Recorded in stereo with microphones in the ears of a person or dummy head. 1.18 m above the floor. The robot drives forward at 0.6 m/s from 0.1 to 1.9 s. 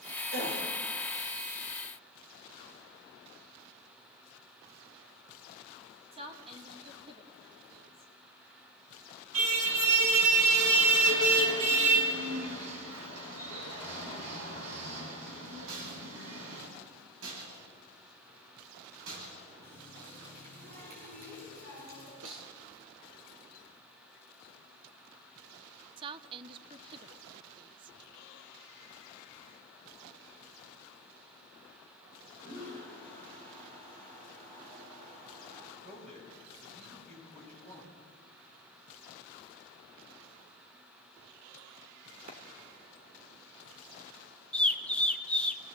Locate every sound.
0.3 s a gasp: 70° right (ahead or behind), 3.5 m; by 0.7 s 65° right (ahead or behind), 3.5 m
6.1 s a woman speaking: 35° right (ahead or behind), 2.5 m
9.3 s a car horn: 80° right, 6.5 m
15.7 s a rattle: 75° right (ahead or behind), 10 m
19.6 s a running tap: 60° right (ahead or behind), 9.5 m
22.2 s a snare drum: 75° right (ahead or behind), 3.5 m
26.0 s a woman speaking: 25° right (ahead or behind), 0.6 m
32.0 s a toilet flushing: 50° right (ahead or behind), 7.5 m
35.8 s a man speaking: 40° right (ahead or behind), 7 m
42.3 s a clap: 50° right (ahead or behind), 2.5 m
44.5 s a bird: 5° left (ahead or behind), 0.9 m